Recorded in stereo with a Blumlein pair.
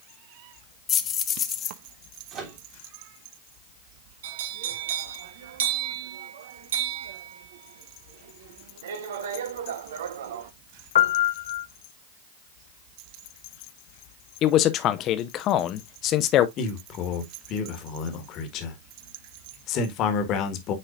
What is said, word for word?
It was a truncated cone, since there— "You poor, beautiful little creature," said Farmer Brown's boy.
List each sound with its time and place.
0.9 s keys jangling: 25° left, 0.6 m
2.3 s a microwave: 30° right, 2.5 m
4.2 s a bell: 60° right, 0.8 m
10.9 s a piano: 60° left, 0.5 m
14.4 s a man speaking: 35° left, 0.8 m
16.6 s a man speaking: 35° left, 1.5 m